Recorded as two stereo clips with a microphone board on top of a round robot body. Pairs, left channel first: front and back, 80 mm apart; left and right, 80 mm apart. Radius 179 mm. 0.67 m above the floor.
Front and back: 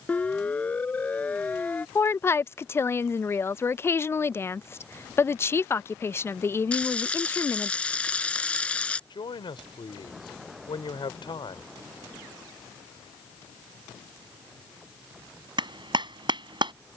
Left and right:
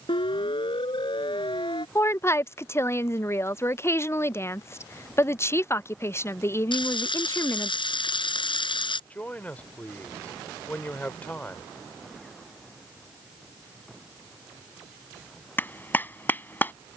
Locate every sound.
0.1 s a siren: 75° left; by 1.9 s 70° left
1.9 s a woman speaking: 45° left
6.7 s frying: 75° left
9.1 s a man speaking: 15° left
15.6 s a clap: 155° left